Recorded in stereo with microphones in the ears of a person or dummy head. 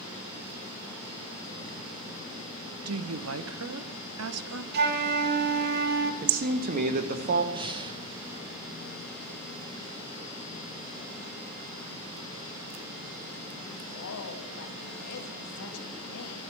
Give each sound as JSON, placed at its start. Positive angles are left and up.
{"t": 2.9, "sound": "a woman speaking", "side_deg": -70, "distance_m": 1.0}
{"t": 4.7, "sound": "a flute", "side_deg": -50, "distance_m": 1.3}
{"t": 6.2, "sound": "a man speaking", "side_deg": -50, "distance_m": 1.3}
{"t": 7.5, "sound": "breathing", "side_deg": -30, "distance_m": 0.9}
{"t": 13.9, "sound": "a woman speaking", "side_deg": 90, "distance_m": 1.6}